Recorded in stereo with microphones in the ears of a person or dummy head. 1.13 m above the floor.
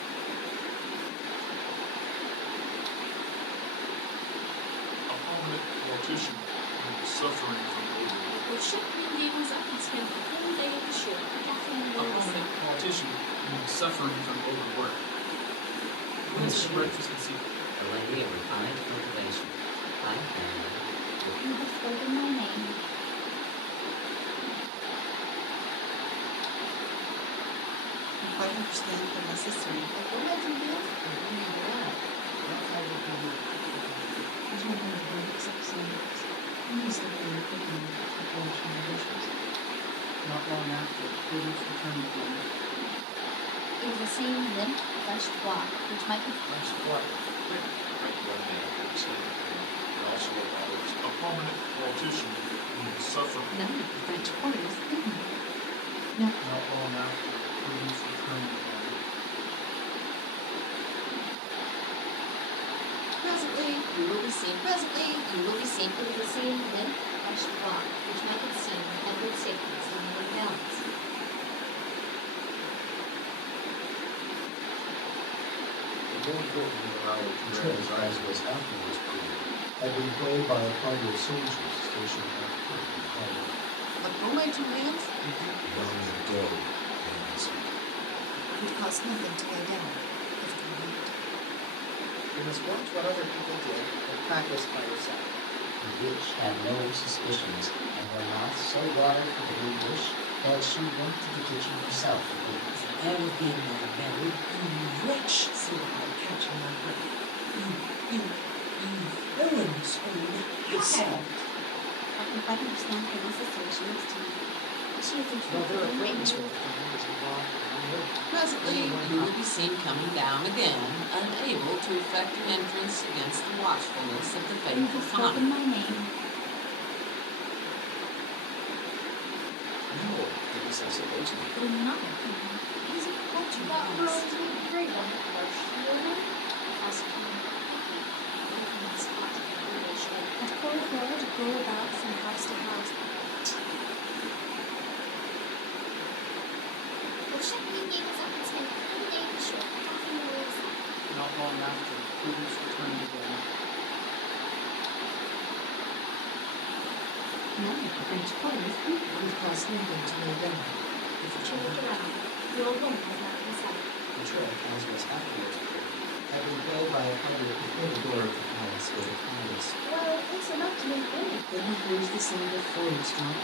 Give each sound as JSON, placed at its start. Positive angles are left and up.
{"t": 5.1, "sound": "a man speaking", "side_deg": -85, "distance_m": 2.0}
{"t": 8.5, "sound": "a woman speaking", "side_deg": -55, "distance_m": 0.8}
{"t": 12.0, "sound": "a man speaking", "side_deg": -80, "distance_m": 1.4}
{"t": 16.3, "sound": "a man speaking", "side_deg": -85, "distance_m": 1.6}
{"t": 21.4, "sound": "a woman speaking", "side_deg": 25, "distance_m": 0.6}
{"t": 28.2, "sound": "a woman speaking", "side_deg": -75, "distance_m": 1.2}
{"t": 29.9, "sound": "a woman speaking", "side_deg": -50, "distance_m": 1.6}
{"t": 34.5, "sound": "a woman speaking", "side_deg": -50, "distance_m": 1.4}
{"t": 40.2, "sound": "a man speaking", "side_deg": -10, "distance_m": 0.7}
{"t": 43.8, "sound": "a woman speaking", "side_deg": 10, "distance_m": 0.6}
{"t": 46.5, "sound": "a man speaking", "side_deg": -80, "distance_m": 1.6}
{"t": 51.0, "sound": "a man speaking", "side_deg": -70, "distance_m": 1.5}
{"t": 53.5, "sound": "a woman speaking", "side_deg": 5, "distance_m": 0.8}
{"t": 56.4, "sound": "a man speaking", "side_deg": -65, "distance_m": 2.5}
{"t": 63.2, "sound": "a woman speaking", "side_deg": -70, "distance_m": 1.4}
{"t": 64.6, "sound": "a woman speaking", "side_deg": -50, "distance_m": 0.5}
{"t": 66.0, "sound": "a woman speaking", "side_deg": -45, "distance_m": 0.6}
{"t": 76.1, "sound": "a man speaking", "side_deg": -50, "distance_m": 1.2}
{"t": 77.4, "sound": "a man speaking", "side_deg": 25, "distance_m": 1.3}
{"t": 84.0, "sound": "a woman speaking", "side_deg": -85, "distance_m": 0.6}
{"t": 85.6, "sound": "a man speaking", "side_deg": -75, "distance_m": 2.0}
{"t": 88.5, "sound": "a woman speaking", "side_deg": -65, "distance_m": 0.5}
{"t": 92.3, "sound": "a man speaking", "side_deg": -50, "distance_m": 1.4}
{"t": 95.8, "sound": "a man speaking", "side_deg": -65, "distance_m": 2.5}
{"t": 102.7, "sound": "a man speaking", "side_deg": -55, "distance_m": 1.6}
{"t": 104.5, "sound": "a woman speaking", "side_deg": -35, "distance_m": 0.9}
{"t": 110.7, "sound": "a woman speaking", "side_deg": 25, "distance_m": 1.0}
{"t": 112.3, "sound": "a woman speaking", "side_deg": 20, "distance_m": 0.6}
{"t": 115.5, "sound": "a man speaking", "side_deg": 5, "distance_m": 0.5}
{"t": 118.3, "sound": "a woman speaking", "side_deg": -25, "distance_m": 0.7}
{"t": 124.8, "sound": "a woman speaking", "side_deg": 45, "distance_m": 0.8}
{"t": 129.9, "sound": "a man speaking", "side_deg": -65, "distance_m": 1.3}
{"t": 131.6, "sound": "a woman speaking", "side_deg": 60, "distance_m": 0.6}
{"t": 133.5, "sound": "a woman speaking", "side_deg": -75, "distance_m": 2.0}
{"t": 140.4, "sound": "a woman speaking", "side_deg": 15, "distance_m": 0.6}
{"t": 143.4, "sound": "cutlery clinking", "side_deg": -55, "distance_m": 1.3}
{"t": 147.3, "sound": "a woman speaking", "side_deg": -70, "distance_m": 1.3}
{"t": 151.1, "sound": "a man speaking", "side_deg": -80, "distance_m": 1.3}
{"t": 157.6, "sound": "a woman speaking", "side_deg": -45, "distance_m": 1.7}
{"t": 159.1, "sound": "a woman speaking", "side_deg": -65, "distance_m": 1.1}
{"t": 161.4, "sound": "a woman speaking", "side_deg": -55, "distance_m": 0.9}
{"t": 164.2, "sound": "a man speaking", "side_deg": -75, "distance_m": 1.6}
{"t": 167.6, "sound": "a man speaking", "side_deg": -35, "distance_m": 0.7}
{"t": 169.8, "sound": "a woman speaking", "side_deg": 20, "distance_m": 1.1}
{"t": 171.5, "sound": "a woman speaking", "side_deg": 10, "distance_m": 0.6}